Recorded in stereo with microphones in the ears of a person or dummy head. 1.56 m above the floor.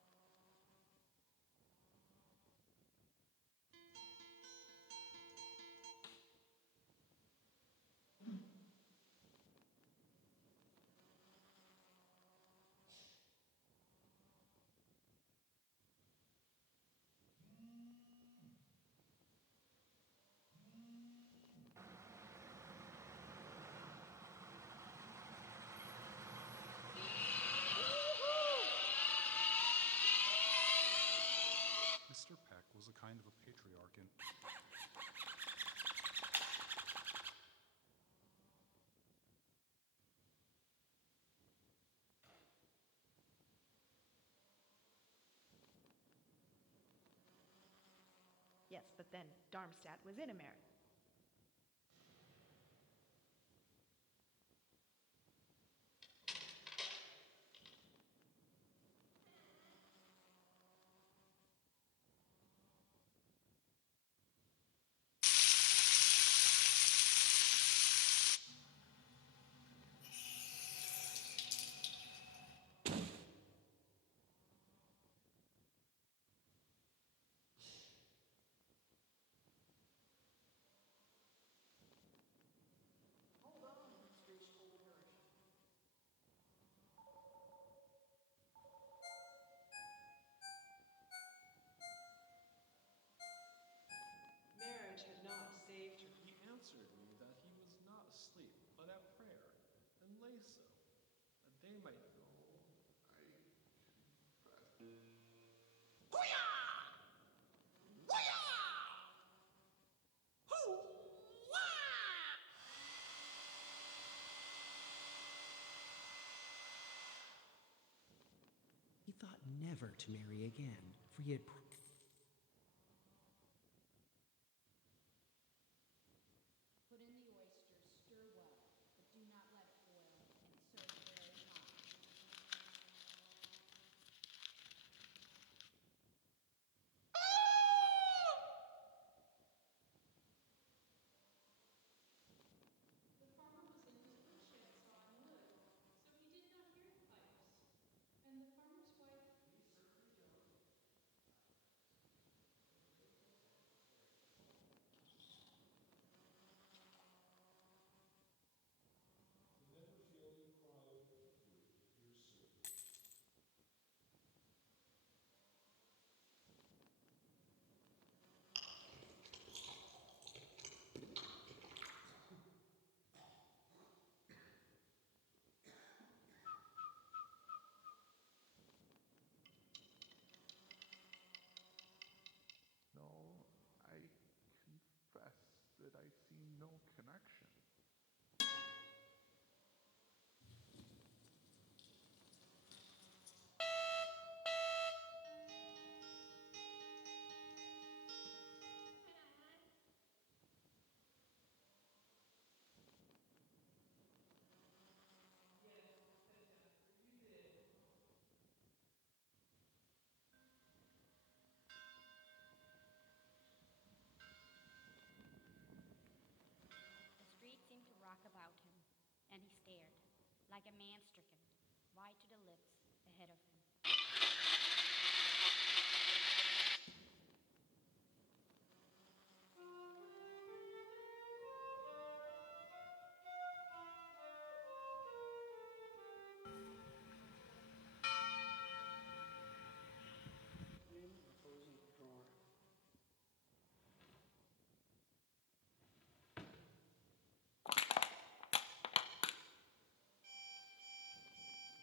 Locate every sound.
3.7 s a guitar: 65° right (ahead or behind), 1.9 m
6.0 s a snare drum: 20° left (ahead or behind), 0.8 m
8.2 s a whoosh: 70° left (ahead or behind), 2.0 m
12.9 s breathing: 20° right (ahead or behind), 5.5 m
17.4 s a phone buzzing: 45° right (ahead or behind), 8.5 m
21.8 s a squeak: 10° right (ahead or behind), 0.9 m
27.0 s a splash: 5° left (ahead or behind), 0.8 m
32.1 s a man speaking: 65° right (ahead or behind), 0.7 m
34.2 s a zipper: 10° right (ahead or behind), 1.0 m
36.3 s breaking glass: 15° right (ahead or behind), 4.5 m
42.2 s a gunshot: 5° right (ahead or behind), 3 m
48.7 s a woman speaking: centre (ahead or behind), 0.6 m
51.9 s an explosion: 85° right, 6.5 m
56.0 s a door slam: 5° right (ahead or behind), 4.5 m
59.2 s a squeak: 60° right (ahead or behind), 5.5 m
65.2 s frying: 55° left (ahead or behind), 0.5 m
68.5 s a running tap: 80° left, 3.5 m
72.8 s a door slam: 25° right (ahead or behind), 0.8 m
77.6 s breathing: 70° right (ahead or behind), 7 m
83.4 s a woman speaking: 15° right (ahead or behind), 6 m
87.0 s a phone ringing: 60° right (ahead or behind), 5.5 m
89.0 s a ringtone: 30° left (ahead or behind), 3 m
94.5 s a woman speaking: 5° right (ahead or behind), 6 m
96.2 s a man speaking: 75° right (ahead or behind), 2 m
102.1 s a man speaking: 80° right, 4 m
104.8 s a piano: 35° right (ahead or behind), 1.1 m
106.1 s a shout: 70° right (ahead or behind), 1.7 m
112.5 s a hair dryer: 60° right (ahead or behind), 7 m
119.1 s a woman speaking: 55° left (ahead or behind), 0.5 m
121.7 s a dropped coin: 15° left (ahead or behind), 0.9 m
126.9 s a woman speaking: 55° right (ahead or behind), 2 m
130.8 s crumpling: 70° left (ahead or behind), 1.1 m
137.1 s a scream: 85° right, 2 m
143.2 s a woman speaking: 55° right (ahead or behind), 6.5 m
149.4 s a man speaking: 80° right, 8 m
154.9 s a squeak: 20° left (ahead or behind), 7 m
159.6 s a man speaking: 5° left (ahead or behind), 9.5 m
162.6 s a dropped coin: 15° left (ahead or behind), 1.7 m
168.6 s chewing: 35° right (ahead or behind), 5 m
172.0 s throat clearing: 50° right (ahead or behind), 5 m
176.4 s a bird: 45° left (ahead or behind), 0.7 m
179.4 s cutlery clinking: 55° right (ahead or behind), 1.9 m
182.9 s a man speaking: 15° right (ahead or behind), 0.7 m
188.4 s a guitar: 75° left (ahead or behind), 2.5 m
190.4 s running footsteps: 65° left (ahead or behind), 3.5 m; by 193.5 s 45° left (ahead or behind), 4.5 m
193.6 s an alarm: 5° left (ahead or behind), 1.8 m
195.2 s a guitar: 75° right (ahead or behind), 3.5 m
199.0 s a squeak: 75° right (ahead or behind), 3 m
205.5 s a woman speaking: 50° right (ahead or behind), 9.5 m
210.3 s a bell: 65° right (ahead or behind), 1.4 m
217.2 s a woman speaking: 10° left (ahead or behind), 1.1 m
223.8 s a blender: 5° left (ahead or behind), 0.7 m
226.9 s a thud: 45° left (ahead or behind), 5 m
229.6 s a flute: 35° right (ahead or behind), 9 m
236.4 s a bell: 60° left (ahead or behind), 1.0 m
240.9 s a drawer: 10° left (ahead or behind), 1.1 m
247.7 s crushing: 35° left (ahead or behind), 0.6 m
250.2 s an alarm clock: 50° right (ahead or behind), 8.5 m